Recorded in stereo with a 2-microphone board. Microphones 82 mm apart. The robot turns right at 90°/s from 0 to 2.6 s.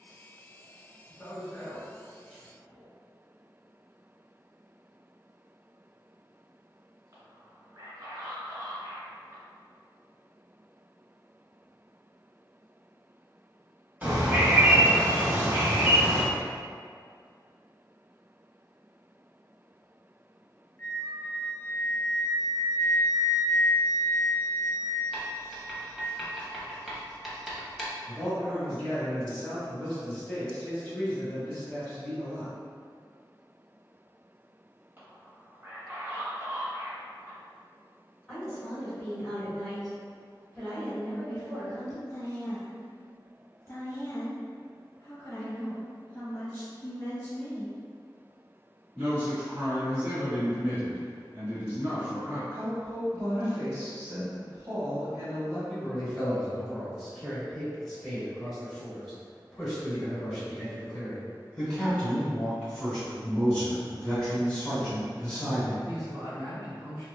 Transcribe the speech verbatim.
Hotel. If all cargoes gathered in the South and Western states, it's to reason that dispatches be allowed. I was fond of being out at night, but I had never before contem- Diane. Diane, how could I know how much you meant to me? No such crime has ever been committed, and it is not for cut. How Pope Boniface said Paul and a lucky-burly fellow with overalls carried a pig with a spade across their shoulders, pushed through the underbrush at the edge of the clearing. The captain walked first with Moser, the veteran sergeant, beside him. He's fond not to push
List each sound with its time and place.
1.1 s a man speaking: 20° left (ahead or behind), 1.0 m; by 2.9 s 20° right (ahead or behind), 1.0 m
7.1 s a man speaking: 55° right (ahead or behind), 1.5 m
14.0 s a bird: 20° right (ahead or behind), 0.7 m
20.8 s a flute: 40° left (ahead or behind), 0.5 m
25.1 s writing: centre (ahead or behind), 0.6 m
28.1 s a man speaking: 15° left (ahead or behind), 1.3 m
35.0 s a man speaking: 25° right (ahead or behind), 1.2 m
38.3 s a woman speaking: centre (ahead or behind), 1.6 m
42.1 s a woman speaking: 35° left (ahead or behind), 1.1 m
49.0 s a man speaking: 25° right (ahead or behind), 1.6 m
52.5 s a woman speaking: 40° right (ahead or behind), 1.3 m
55.7 s a man speaking: centre (ahead or behind), 1.2 m
61.6 s a man speaking: 15° left (ahead or behind), 1.5 m
65.8 s a man speaking: 45° right (ahead or behind), 1.5 m